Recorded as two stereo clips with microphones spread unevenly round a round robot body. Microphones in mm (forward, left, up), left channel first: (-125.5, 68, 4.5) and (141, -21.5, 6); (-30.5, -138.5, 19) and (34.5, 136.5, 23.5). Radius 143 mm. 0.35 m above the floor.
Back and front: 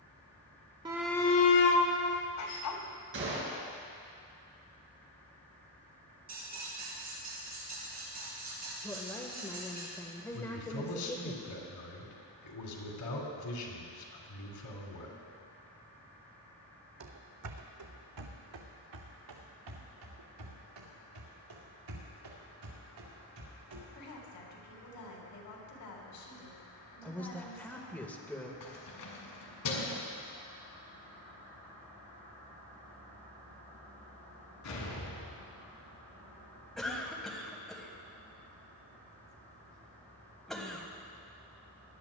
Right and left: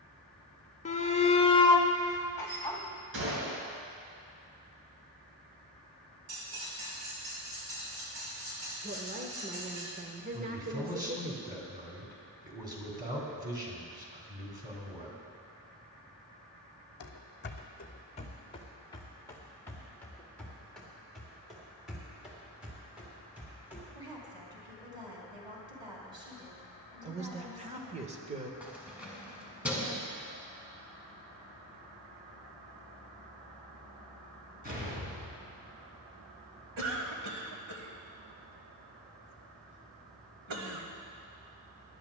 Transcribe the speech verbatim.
What was my young friend has When you naturally fell asleep disappeared. that night, it was without visions of Newfound Web. Perhaps after people died, they walked about as she did and I did was not the understand. happiest girl.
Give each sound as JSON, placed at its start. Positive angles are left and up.
{"t": 0.8, "sound": "a shout", "azimuth_deg": -75, "distance_m": 0.9}
{"t": 3.1, "sound": "a gunshot", "azimuth_deg": 30, "distance_m": 3.5}
{"t": 6.3, "sound": "cutlery clinking", "azimuth_deg": 40, "distance_m": 5.0}
{"t": 8.8, "sound": "a woman speaking", "azimuth_deg": 90, "distance_m": 0.9}
{"t": 10.3, "sound": "a man speaking", "azimuth_deg": 155, "distance_m": 2.5}
{"t": 17.0, "sound": "running footsteps", "azimuth_deg": -65, "distance_m": 1.0}
{"t": 23.9, "sound": "a woman speaking", "azimuth_deg": 150, "distance_m": 3.5}
{"t": 27.0, "sound": "a man speaking", "azimuth_deg": 85, "distance_m": 1.1}
{"t": 28.6, "sound": "keys jangling", "azimuth_deg": 160, "distance_m": 2.0}
{"t": 34.6, "sound": "an explosion", "azimuth_deg": 135, "distance_m": 2.5}
{"t": 36.8, "sound": "a cough", "azimuth_deg": 75, "distance_m": 2.0}